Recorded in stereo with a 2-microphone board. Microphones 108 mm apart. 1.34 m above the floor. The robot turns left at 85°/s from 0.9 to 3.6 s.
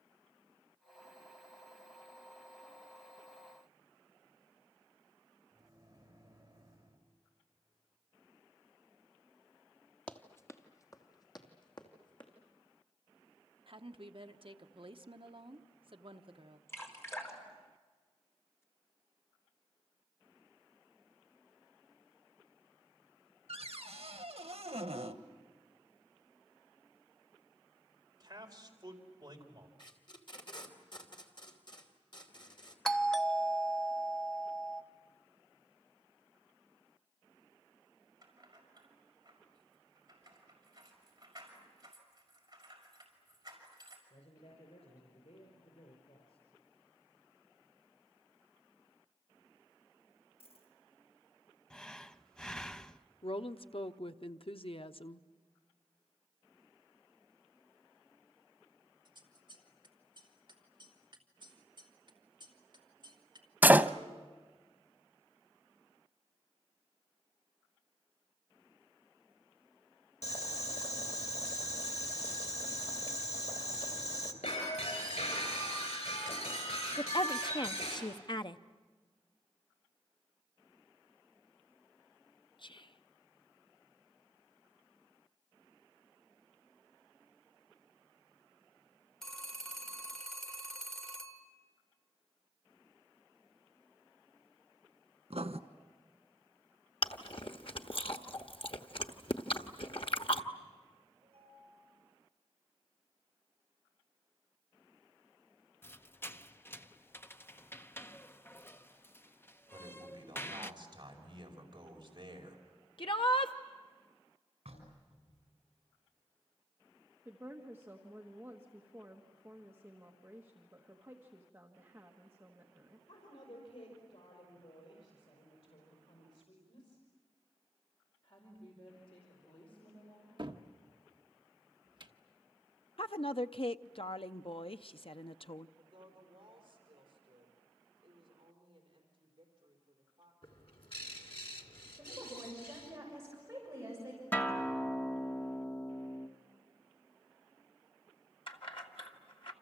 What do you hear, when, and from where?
5.5 s a microwave: 30° right (ahead or behind), 6 m
10.1 s running footsteps: 10° left (ahead or behind), 1.5 m; by 12.3 s 45° left (ahead or behind), 4 m
13.7 s a woman speaking: 55° right (ahead or behind), 1.0 m
16.7 s dripping: 25° left (ahead or behind), 5 m
23.5 s a cupboard door: 75° right (ahead or behind), 1.4 m
28.2 s a man speaking: 35° right (ahead or behind), 4 m
29.8 s tape being pulled: 50° left (ahead or behind), 3 m
32.9 s a doorbell: 5° left (ahead or behind), 0.8 m
38.2 s keys jangling: 35° right (ahead or behind), 6 m
44.1 s a man speaking: 75° left (ahead or behind), 5 m
50.4 s a dropped coin: 60° left (ahead or behind), 5.5 m
51.7 s breathing: 10° left (ahead or behind), 0.7 m
53.2 s a woman speaking: 60° left (ahead or behind), 0.8 m
59.0 s scissors: 45° right (ahead or behind), 3 m
63.6 s a door slam: 15° right (ahead or behind), 0.6 m
70.2 s boiling: 85° left, 2.5 m
74.4 s breaking glass: 85° left, 7.5 m
77.0 s a woman speaking: 45° left (ahead or behind), 0.8 m
82.6 s whispering: 50° left (ahead or behind), 0.6 m
89.2 s a phone ringing: 5° left (ahead or behind), 2 m
95.3 s writing: 75° right (ahead or behind), 1.1 m
97.0 s chewing: 55° left (ahead or behind), 1.1 m
101.2 s a ringtone: 60° right (ahead or behind), 10 m
105.8 s a squeak: 20° left (ahead or behind), 0.6 m
109.7 s a man speaking: 40° right (ahead or behind), 5.5 m
113.0 s a shout: 55° left (ahead or behind), 0.7 m
114.7 s knocking: 70° right (ahead or behind), 6 m
117.2 s a woman speaking: 20° right (ahead or behind), 1.6 m
123.1 s a woman speaking: 90° left, 5 m
128.2 s a woman speaking: 60° left (ahead or behind), 4.5 m
130.4 s a cupboard door: 50° right (ahead or behind), 1.1 m
133.0 s a woman speaking: 60° left (ahead or behind), 0.6 m
135.8 s a woman speaking: 50° right (ahead or behind), 5 m
140.4 s a bird: 60° left (ahead or behind), 2 m
142.0 s a woman speaking: 25° right (ahead or behind), 7 m
144.3 s a guitar: 20° left (ahead or behind), 1.7 m
148.5 s keys jangling: 55° left (ahead or behind), 1.9 m